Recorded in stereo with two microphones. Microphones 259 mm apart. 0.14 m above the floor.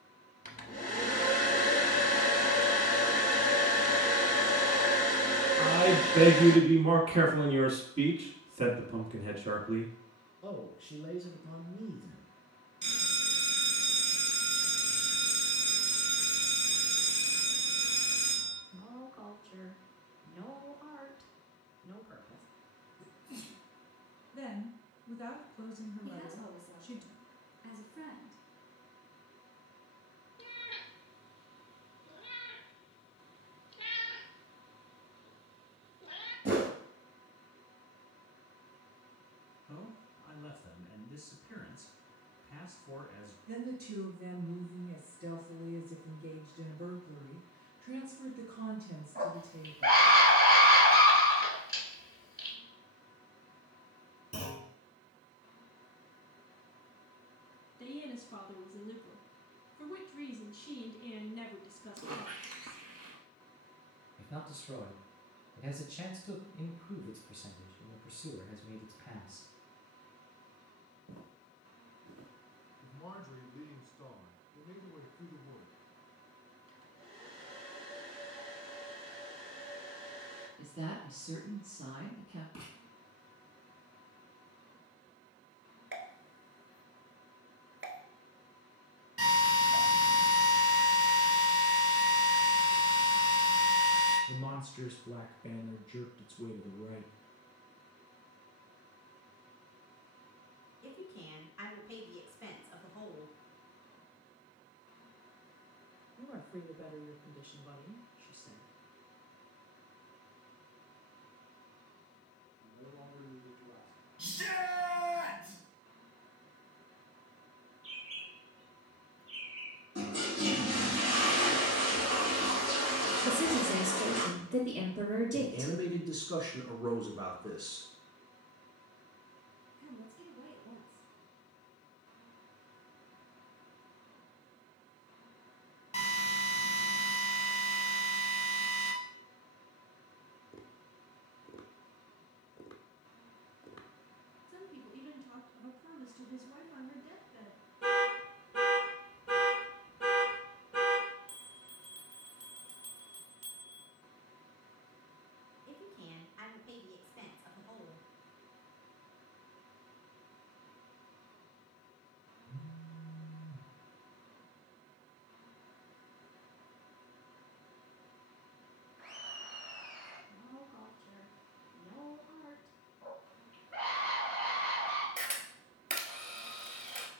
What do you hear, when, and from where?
0.5 s a hair dryer: 35° left (ahead or behind), 0.7 m
5.6 s a man speaking: 25° right (ahead or behind), 1.1 m
10.4 s a man speaking: centre (ahead or behind), 1.5 m
12.8 s a bell: 25° right (ahead or behind), 0.7 m
18.7 s a woman speaking: centre (ahead or behind), 1.2 m
23.0 s a sneeze: 15° left (ahead or behind), 1.4 m
24.3 s a woman speaking: 20° left (ahead or behind), 1.2 m
26.0 s a woman speaking: 40° right (ahead or behind), 1.9 m
30.4 s a cat meowing: 25° left (ahead or behind), 0.5 m
36.5 s a whoosh: 45° right (ahead or behind), 1.1 m
39.7 s a man speaking: 10° left (ahead or behind), 1.1 m
43.5 s a woman speaking: 35° right (ahead or behind), 2.5 m
49.1 s a scream: 35° right (ahead or behind), 1.7 m
54.3 s a clunk: 30° right (ahead or behind), 1.6 m
57.8 s a woman speaking: 20° left (ahead or behind), 1.5 m
62.0 s a squeak: 65° right (ahead or behind), 0.9 m
64.2 s a man speaking: 5° right (ahead or behind), 2.5 m
71.1 s footsteps: 85° right, 1.8 m; by 72.3 s 75° right (ahead or behind), 2.0 m
72.8 s a man speaking: 15° left (ahead or behind), 1.1 m
76.7 s a hair dryer: 25° right (ahead or behind), 0.9 m
80.6 s a woman speaking: 25° right (ahead or behind), 1.3 m
82.5 s writing: 75° right (ahead or behind), 2 m
85.9 s a pop: 50° right (ahead or behind), 0.8 m
89.2 s a drill: 60° right (ahead or behind), 3 m
94.3 s a man speaking: 20° left (ahead or behind), 1.8 m
100.8 s a woman speaking: 10° right (ahead or behind), 1.7 m
106.2 s a woman speaking: 5° right (ahead or behind), 1.1 m
112.6 s a man speaking: 45° right (ahead or behind), 2 m
114.2 s a shout: 5° right (ahead or behind), 1.9 m
117.8 s a bird: 60° right (ahead or behind), 1.5 m
120.0 s a toilet flushing: 45° right (ahead or behind), 3 m
123.2 s a woman speaking: 30° right (ahead or behind), 1.9 m
125.3 s a man speaking: 15° right (ahead or behind), 1.3 m
129.8 s a woman speaking: 45° right (ahead or behind), 2.5 m
135.9 s a drill: 25° left (ahead or behind), 1.0 m
140.5 s tapping: 15° left (ahead or behind), 0.7 m
144.5 s a woman speaking: 25° right (ahead or behind), 1.5 m
147.8 s an alarm: centre (ahead or behind), 1.8 m
151.3 s a bell: 60° right (ahead or behind), 1.4 m
155.7 s a woman speaking: 10° right (ahead or behind), 1.3 m
162.5 s a phone buzzing: 10° right (ahead or behind), 2.5 m
169.0 s laughter: centre (ahead or behind), 2.5 m
170.3 s a woman speaking: 55° right (ahead or behind), 2.5 m
173.0 s a scream: 5° left (ahead or behind), 1.9 m
175.2 s a camera shutter: 30° right (ahead or behind), 1.0 m